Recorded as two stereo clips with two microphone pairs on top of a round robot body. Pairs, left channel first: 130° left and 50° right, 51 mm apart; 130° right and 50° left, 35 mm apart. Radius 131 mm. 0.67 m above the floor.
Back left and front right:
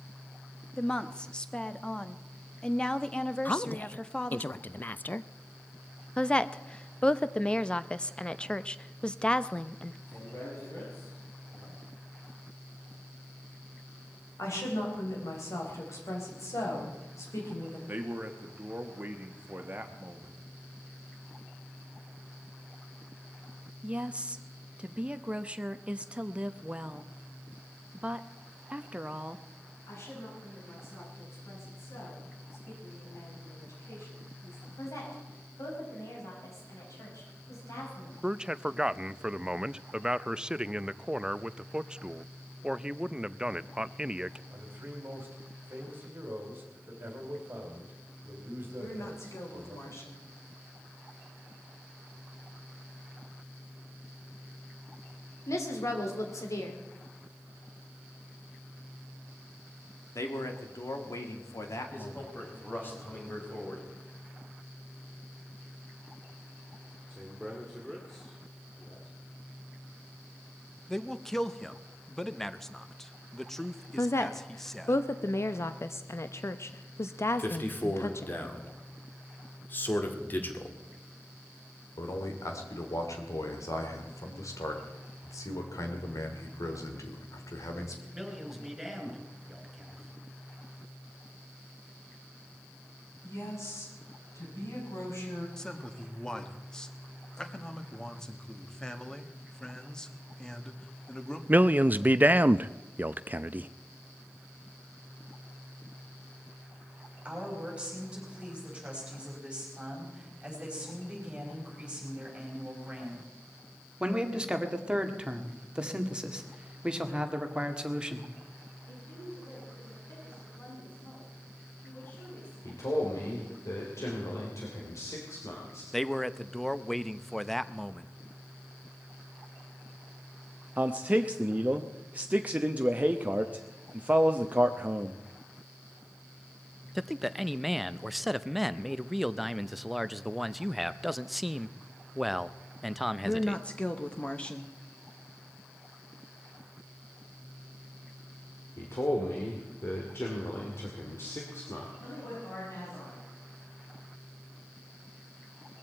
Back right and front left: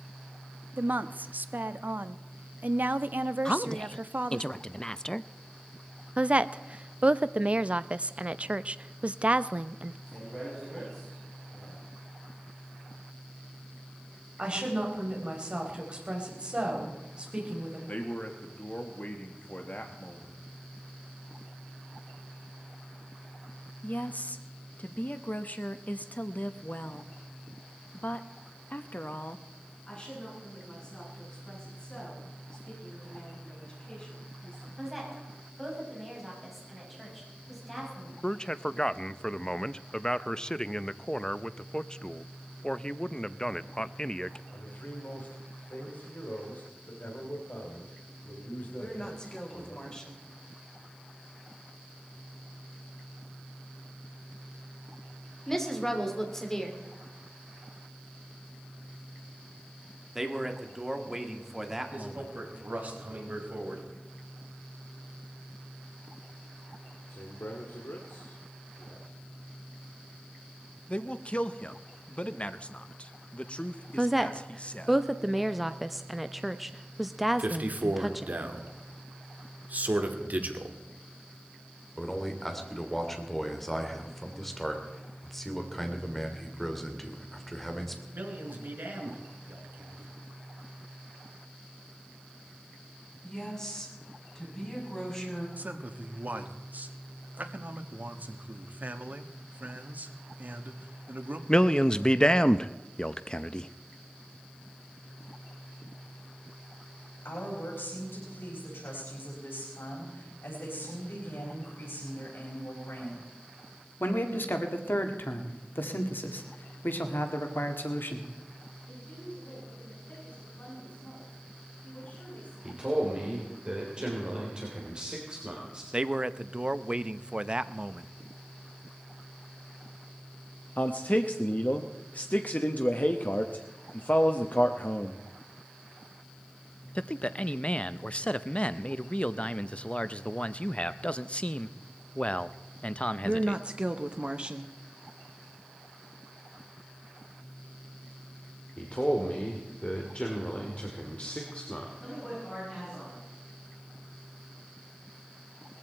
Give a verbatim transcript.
The months sped on, and now the anniversary Holiday, of her father... interrupted the master. Cosette, both at the mayor's office and at church, was dazzling and... I should not permit myself to express it so, speaking with them. They were at the door waiting for that moment. Yes, to be a grocer is to live well. But, after all... I should not permit myself to express it so, speaking with the manager of education. Cosette, both at the mayor's office and at church, was dazzling. Scrooge had forgotten, for the moment, about her sitting in the corner with the footstool, or he wouldn't have done it on any occasion. The three most famous heroes that ever were found will lose their... You're not skilled with Marcia. Missus Ruggles looked severe. They were at the door waiting for that moment. Miss Hulbert thrust the hummingbird forward. Same brand of cigarettes? They will kill him, but it matters not. The truth is Cosette, as he said. Both at the mayor's office and at church, was dazzling fifty-four and touching. Down. Sort of digital. I would only ask you to watch a boy as I have from the start and see what kind of a man he grows into after having... Millions be damned. Yes, to be a grocer... Sympathy widens. Economic wants include family, friends, and in a group... Millions be damned, yelled Kennedy. Our work seemed to please the trustees of this fund, as they soon began increasing their annual grant. When we have discovered the third term, the synthesis, we shall have the required solution. Told me that it generally took him six months. They were at the door waiting for that moment. Hans takes the needle, sticks it into a hay cart, and follows the cart home. To think that any man or set of men made real diamonds as large as the ones you have doesn't seem, well, and Tom hesitates. You're not skilled with Martian. He told me that it generally took him six months.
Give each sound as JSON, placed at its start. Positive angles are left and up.
{"t": 0.8, "sound": "a woman speaking", "azimuth_deg": 55, "distance_m": 1.0}
{"t": 3.5, "sound": "a woman speaking", "azimuth_deg": 160, "distance_m": 0.6}
{"t": 6.2, "sound": "a woman speaking", "azimuth_deg": 55, "distance_m": 0.7}
{"t": 10.1, "sound": "a man speaking", "azimuth_deg": 155, "distance_m": 7.0}
{"t": 14.4, "sound": "a woman speaking", "azimuth_deg": 105, "distance_m": 3.5}
{"t": 17.9, "sound": "a man speaking", "azimuth_deg": -85, "distance_m": 1.4}
{"t": 23.8, "sound": "a woman speaking", "azimuth_deg": -95, "distance_m": 0.9}
{"t": 29.9, "sound": "a woman speaking", "azimuth_deg": 165, "distance_m": 9.5}
{"t": 34.8, "sound": "a woman speaking", "azimuth_deg": 140, "distance_m": 6.5}
{"t": 38.2, "sound": "a man speaking", "azimuth_deg": -65, "distance_m": 0.6}
{"t": 44.5, "sound": "a man speaking", "azimuth_deg": -90, "distance_m": 3.0}
{"t": 48.8, "sound": "a woman speaking", "azimuth_deg": 160, "distance_m": 4.0}
{"t": 55.5, "sound": "a woman speaking", "azimuth_deg": 150, "distance_m": 3.0}
{"t": 60.1, "sound": "a man speaking", "azimuth_deg": 120, "distance_m": 2.5}
{"t": 61.9, "sound": "a man speaking", "azimuth_deg": 85, "distance_m": 6.0}
{"t": 67.1, "sound": "a man speaking", "azimuth_deg": -140, "distance_m": 2.5}
{"t": 70.9, "sound": "a man speaking", "azimuth_deg": -125, "distance_m": 1.0}
{"t": 74.0, "sound": "a woman speaking", "azimuth_deg": 125, "distance_m": 0.9}
{"t": 77.4, "sound": "a man speaking", "azimuth_deg": 80, "distance_m": 2.0}
{"t": 82.0, "sound": "a man speaking", "azimuth_deg": 145, "distance_m": 3.0}
{"t": 88.1, "sound": "a man speaking", "azimuth_deg": 35, "distance_m": 5.0}
{"t": 93.2, "sound": "a woman speaking", "azimuth_deg": 155, "distance_m": 7.0}
{"t": 95.6, "sound": "a man speaking", "azimuth_deg": 50, "distance_m": 1.6}
{"t": 101.5, "sound": "a man speaking", "azimuth_deg": -65, "distance_m": 0.6}
{"t": 107.2, "sound": "a woman speaking", "azimuth_deg": -115, "distance_m": 5.0}
{"t": 114.0, "sound": "a man speaking", "azimuth_deg": -115, "distance_m": 1.9}
{"t": 118.9, "sound": "a woman speaking", "azimuth_deg": -175, "distance_m": 7.5}
{"t": 122.6, "sound": "a man speaking", "azimuth_deg": 110, "distance_m": 3.5}
{"t": 125.9, "sound": "a man speaking", "azimuth_deg": 35, "distance_m": 0.8}
{"t": 130.8, "sound": "a man speaking", "azimuth_deg": -90, "distance_m": 0.9}
{"t": 136.9, "sound": "a man speaking", "azimuth_deg": -105, "distance_m": 0.6}
{"t": 143.2, "sound": "a woman speaking", "azimuth_deg": 60, "distance_m": 1.1}
{"t": 148.8, "sound": "a man speaking", "azimuth_deg": 175, "distance_m": 2.0}
{"t": 152.0, "sound": "a man speaking", "azimuth_deg": 150, "distance_m": 8.5}